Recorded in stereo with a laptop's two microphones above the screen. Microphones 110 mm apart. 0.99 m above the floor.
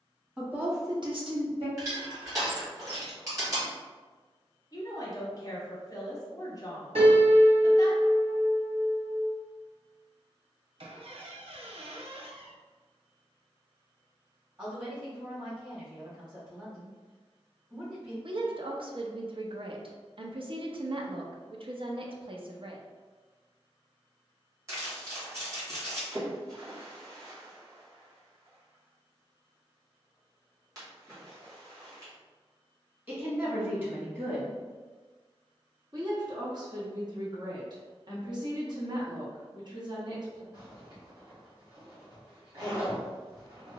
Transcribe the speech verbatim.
Above the distant bay. You know I don't care for Phyllis or John, but that I'll do anything for him I can if he ever comes up to London. Wouldn't it be... We left Oxford with regret and proceeded to Matlock, which was our next place of rest. It can never lead to any good. We left Oxford with regret and proceeded to Matlock, which was our next place.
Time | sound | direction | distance
0.4 | a woman speaking | 5° right (ahead or behind) | 0.9 m
1.8 | crushing | 35° right (ahead or behind) | 1.6 m
4.7 | a woman speaking | 35° left (ahead or behind) | 0.8 m
7.0 | a piano | 65° right (ahead or behind) | 1.5 m
10.8 | a squeak | 60° right (ahead or behind) | 0.5 m
14.6 | a woman speaking | 40° right (ahead or behind) | 2.0 m
18.2 | a woman speaking | 55° right (ahead or behind) | 0.6 m
24.7 | crumpling | 30° right (ahead or behind) | 1.4 m
26.1 | a splash | 35° right (ahead or behind) | 1.4 m
33.1 | a woman speaking | 15° right (ahead or behind) | 1.1 m
35.9 | a woman speaking | 45° right (ahead or behind) | 1.0 m
40.5 | a zipper | 35° right (ahead or behind) | 1.8 m